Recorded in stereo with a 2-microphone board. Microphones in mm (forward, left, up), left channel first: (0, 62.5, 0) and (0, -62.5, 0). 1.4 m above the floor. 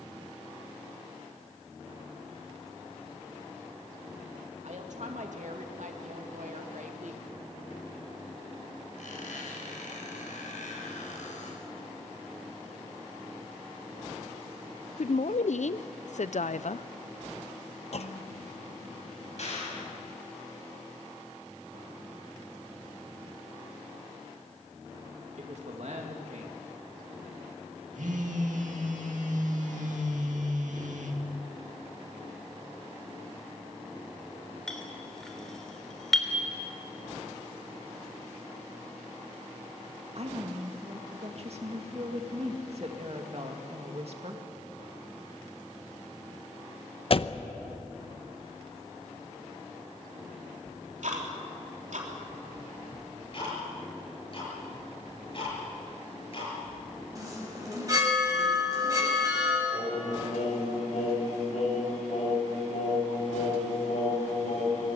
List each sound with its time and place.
4.6 s a woman speaking: 70° right (ahead or behind), 2.5 m
9.0 s a squeak: 85° left, 4.5 m
15.0 s a woman speaking: 70° left (ahead or behind), 0.6 m
17.9 s a clunk: 60° left (ahead or behind), 0.9 m
19.4 s a clap: 65° left (ahead or behind), 6.5 m
25.4 s a man speaking: 65° right (ahead or behind), 2 m
27.9 s a phone buzzing: 85° right, 2 m
34.7 s a clink: 5° left (ahead or behind), 3.5 m
40.1 s a woman speaking: 55° right (ahead or behind), 2 m
47.1 s a door slam: 50° left (ahead or behind), 0.6 m
50.6 s ticking: 85° right, 3.5 m
52.9 s ticking: 50° left (ahead or behind), 7.5 m
57.1 s a chime: 30° right (ahead or behind), 6 m
59.7 s singing: 75° left (ahead or behind), 9 m